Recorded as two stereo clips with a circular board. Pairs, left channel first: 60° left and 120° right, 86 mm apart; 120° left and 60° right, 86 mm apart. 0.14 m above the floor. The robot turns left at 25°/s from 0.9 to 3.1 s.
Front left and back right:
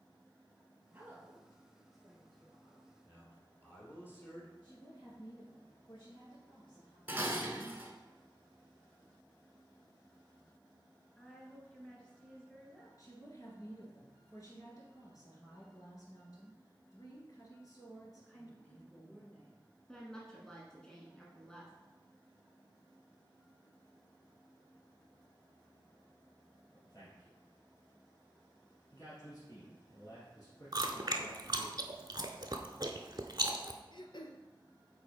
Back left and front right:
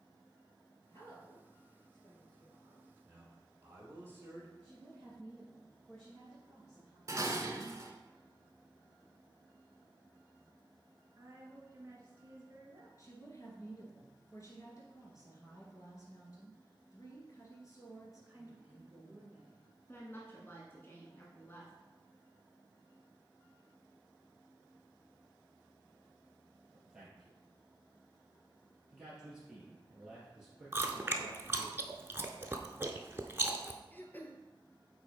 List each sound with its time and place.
0.9 s a woman speaking: 175° left, 2.5 m; by 2.9 s 125° left, 2.5 m
3.1 s a man speaking: straight ahead, 2.5 m
4.6 s a woman speaking: 45° left, 2.5 m
7.1 s dishes clattering: 70° right, 0.9 m
11.2 s a woman speaking: 15° right, 2 m
13.0 s a woman speaking: 85° left, 1.9 m
18.1 s a woman speaking: straight ahead, 1.8 m
19.9 s a woman speaking: 130° left, 1.2 m
26.7 s a man speaking: 25° left, 3.5 m
30.7 s chewing: 115° right, 0.7 m
33.9 s throat clearing: 55° left, 0.7 m